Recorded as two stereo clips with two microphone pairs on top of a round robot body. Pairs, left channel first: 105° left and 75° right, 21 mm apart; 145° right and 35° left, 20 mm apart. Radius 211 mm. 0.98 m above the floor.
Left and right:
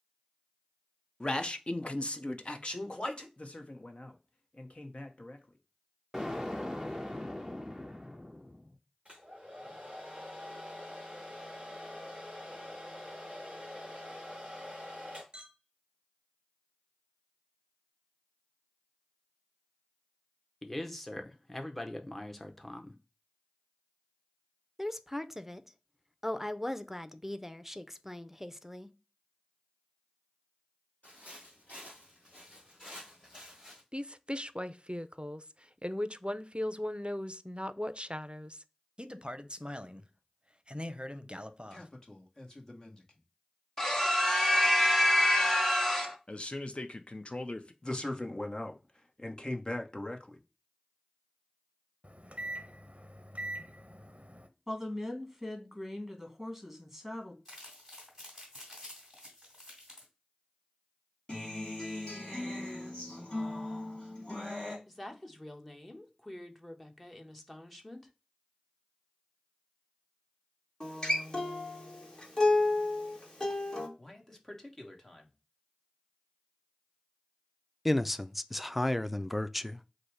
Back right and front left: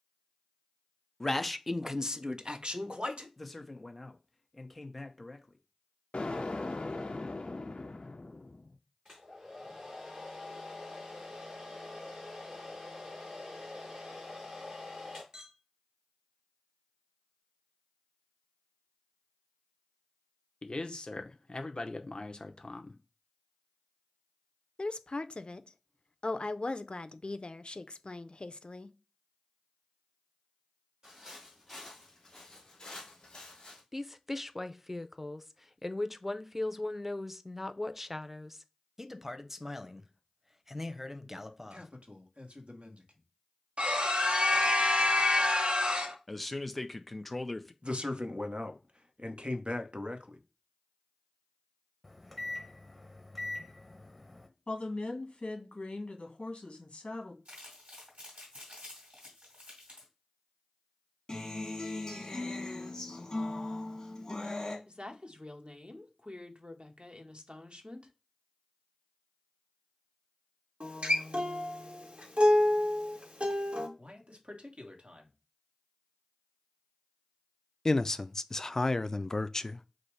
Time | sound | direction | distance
1.2 | a man speaking | 155° left | 0.8 m
3.4 | a man speaking | 130° left | 0.9 m
6.1 | an explosion | 165° right | 0.5 m
9.1 | a hair dryer | 20° left | 0.7 m
15.3 | a clink | 20° right | 0.9 m
20.6 | a man speaking | 170° right | 0.9 m
24.8 | a woman speaking | 145° right | 0.7 m
31.0 | footsteps | 70° left | 1.3 m
33.9 | a woman speaking | 45° right | 0.5 m
39.0 | a man speaking | 40° right | 0.7 m
41.7 | a man speaking | 40° left | 1.0 m
43.8 | a scream | 30° left | 1.3 m
46.3 | a man speaking | 140° left | 0.7 m
47.8 | a man speaking | 50° left | 0.9 m
52.0 | a microwave | 50° right | 0.5 m
54.7 | a woman speaking | 160° right | 1.7 m
57.5 | crumpling | 30° left | 2.5 m
61.3 | a guitar | 155° left | 2 m
64.9 | a woman speaking | 15° left | 1.2 m
70.8 | a guitar | 45° left | 1.3 m
74.0 | a man speaking | 30° left | 1.3 m
77.8 | a man speaking | 140° right | 0.6 m